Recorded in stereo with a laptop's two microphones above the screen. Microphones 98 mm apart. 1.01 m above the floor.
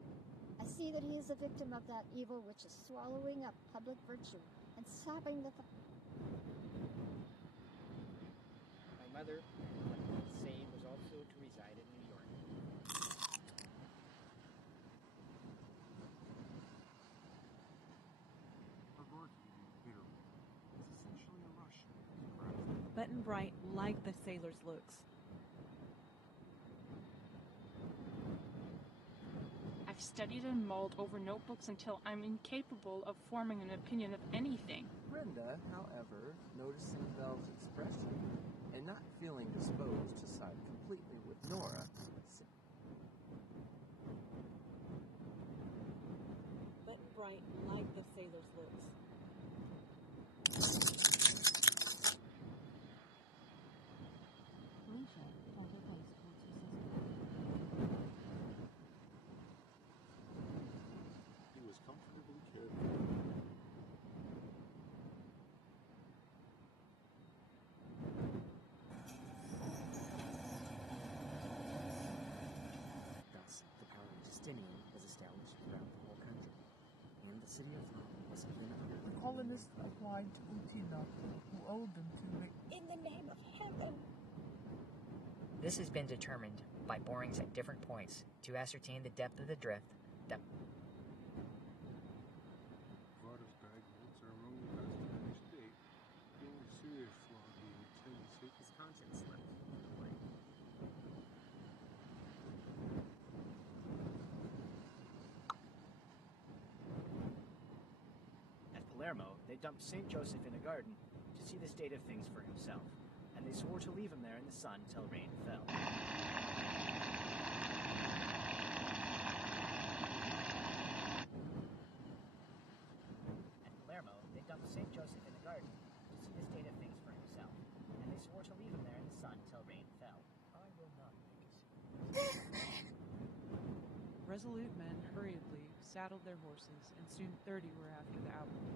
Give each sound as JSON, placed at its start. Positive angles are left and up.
{"t": 0.6, "sound": "a woman speaking", "side_deg": -50}
{"t": 9.0, "sound": "a man speaking", "side_deg": -5}
{"t": 12.8, "sound": "chewing", "side_deg": -10}
{"t": 19.0, "sound": "a man speaking", "side_deg": 15}
{"t": 23.0, "sound": "a woman speaking", "side_deg": 0}
{"t": 29.9, "sound": "a woman speaking", "side_deg": 0}
{"t": 35.1, "sound": "a woman speaking", "side_deg": -30}
{"t": 41.4, "sound": "a drill", "side_deg": -20}
{"t": 46.9, "sound": "a woman speaking", "side_deg": -80}
{"t": 50.5, "sound": "keys jangling", "side_deg": 35}
{"t": 54.9, "sound": "a woman speaking", "side_deg": 55}
{"t": 61.5, "sound": "a man speaking", "side_deg": 80}
{"t": 68.9, "sound": "a sliding door", "side_deg": 0}
{"t": 73.3, "sound": "a man speaking", "side_deg": -40}
{"t": 79.0, "sound": "a woman speaking", "side_deg": 30}
{"t": 82.7, "sound": "a woman speaking", "side_deg": -85}
{"t": 85.6, "sound": "a man speaking", "side_deg": 5}
{"t": 93.2, "sound": "a man speaking", "side_deg": 15}
{"t": 98.6, "sound": "a man speaking", "side_deg": 30}
{"t": 105.5, "sound": "dripping", "side_deg": 0}
{"t": 108.7, "sound": "a man speaking", "side_deg": 10}
{"t": 115.7, "sound": "boiling", "side_deg": -15}
{"t": 123.6, "sound": "a man speaking", "side_deg": -10}
{"t": 130.5, "sound": "a man speaking", "side_deg": -15}
{"t": 132.1, "sound": "a gasp", "side_deg": -30}
{"t": 134.3, "sound": "a woman speaking", "side_deg": 5}